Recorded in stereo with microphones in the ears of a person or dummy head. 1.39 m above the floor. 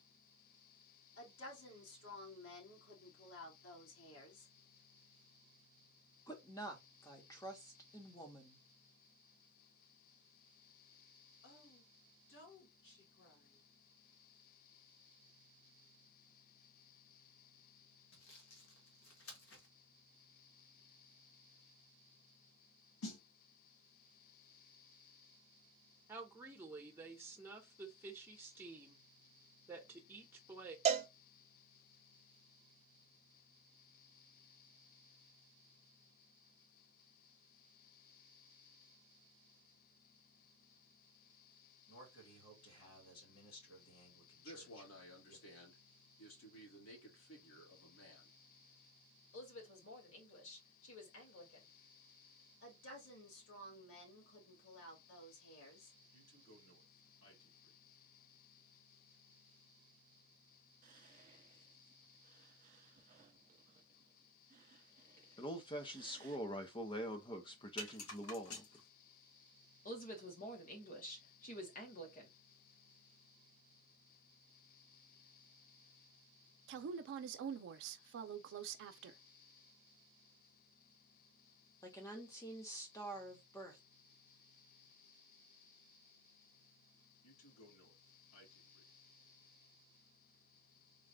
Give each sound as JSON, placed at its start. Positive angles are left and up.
{"t": 1.2, "sound": "a woman speaking", "side_deg": 90, "distance_m": 2.5}
{"t": 6.3, "sound": "a woman speaking", "side_deg": 20, "distance_m": 1.0}
{"t": 11.4, "sound": "a woman speaking", "side_deg": 65, "distance_m": 1.5}
{"t": 18.1, "sound": "sawing", "side_deg": 65, "distance_m": 1.0}
{"t": 23.0, "sound": "a snare drum", "side_deg": 80, "distance_m": 1.5}
{"t": 26.1, "sound": "a woman speaking", "side_deg": -10, "distance_m": 1.0}
{"t": 30.9, "sound": "a cowbell", "side_deg": -30, "distance_m": 0.5}
{"t": 41.9, "sound": "a man speaking", "side_deg": 75, "distance_m": 2.5}
{"t": 44.4, "sound": "a man speaking", "side_deg": 85, "distance_m": 2.0}
{"t": 49.3, "sound": "a woman speaking", "side_deg": 80, "distance_m": 2.5}
{"t": 52.6, "sound": "a woman speaking", "side_deg": 80, "distance_m": 2.0}
{"t": 56.1, "sound": "a man speaking", "side_deg": 75, "distance_m": 2.0}
{"t": 60.8, "sound": "whispering", "side_deg": -40, "distance_m": 1.0}
{"t": 65.4, "sound": "a man speaking", "side_deg": 25, "distance_m": 0.6}
{"t": 67.8, "sound": "a rattle", "side_deg": 80, "distance_m": 1.6}
{"t": 69.8, "sound": "a woman speaking", "side_deg": 45, "distance_m": 1.0}
{"t": 76.7, "sound": "a woman speaking", "side_deg": -70, "distance_m": 0.6}
{"t": 81.8, "sound": "a woman speaking", "side_deg": 20, "distance_m": 1.0}
{"t": 87.2, "sound": "a man speaking", "side_deg": 75, "distance_m": 2.5}